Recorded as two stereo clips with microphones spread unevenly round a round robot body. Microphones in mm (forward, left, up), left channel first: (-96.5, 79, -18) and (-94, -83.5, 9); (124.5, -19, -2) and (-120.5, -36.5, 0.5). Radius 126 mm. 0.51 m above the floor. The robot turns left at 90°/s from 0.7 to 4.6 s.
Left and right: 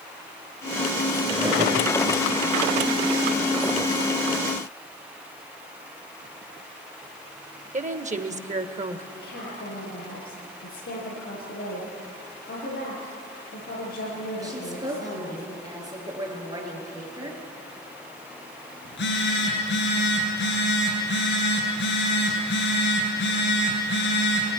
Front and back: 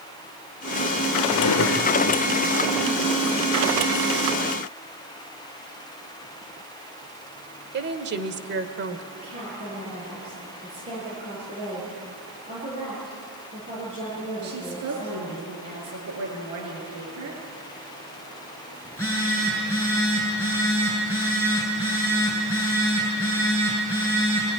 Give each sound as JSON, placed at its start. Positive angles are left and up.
{"t": 1.3, "sound": "a drawer", "azimuth_deg": 5, "distance_m": 1.0}
{"t": 7.7, "sound": "a woman speaking", "azimuth_deg": -135, "distance_m": 1.8}
{"t": 9.2, "sound": "a woman speaking", "azimuth_deg": 115, "distance_m": 9.0}
{"t": 14.4, "sound": "a woman speaking", "azimuth_deg": -155, "distance_m": 8.5}
{"t": 18.9, "sound": "a phone buzzing", "azimuth_deg": 85, "distance_m": 7.0}